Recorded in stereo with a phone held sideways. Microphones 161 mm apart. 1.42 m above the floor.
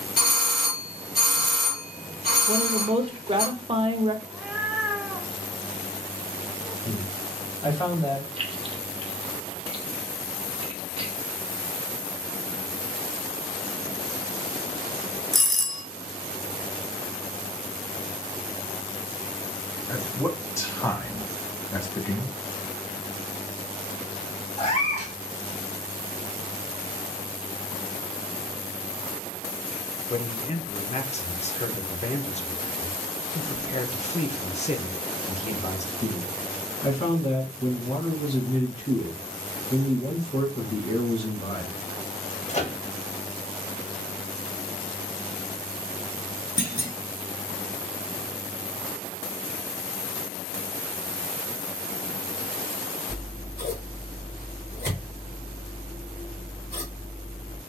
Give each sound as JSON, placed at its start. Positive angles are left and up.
{"t": 0.2, "sound": "a doorbell", "side_deg": 70, "distance_m": 2.0}
{"t": 2.5, "sound": "a woman speaking", "side_deg": -35, "distance_m": 0.6}
{"t": 4.2, "sound": "a cat meowing", "side_deg": -5, "distance_m": 0.6}
{"t": 6.8, "sound": "a man speaking", "side_deg": 30, "distance_m": 1.3}
{"t": 8.4, "sound": "keys jangling", "side_deg": -35, "distance_m": 0.6}
{"t": 15.3, "sound": "a doorbell", "side_deg": 0, "distance_m": 0.5}
{"t": 19.9, "sound": "a man speaking", "side_deg": 15, "distance_m": 1.0}
{"t": 24.6, "sound": "a cat meowing", "side_deg": 40, "distance_m": 1.4}
{"t": 30.1, "sound": "a man speaking", "side_deg": 45, "distance_m": 0.6}
{"t": 36.0, "sound": "a man speaking", "side_deg": 40, "distance_m": 1.6}
{"t": 42.5, "sound": "a microwave", "side_deg": 45, "distance_m": 0.5}
{"t": 46.6, "sound": "a clunk", "side_deg": 65, "distance_m": 0.8}
{"t": 53.1, "sound": "scissors", "side_deg": 75, "distance_m": 1.8}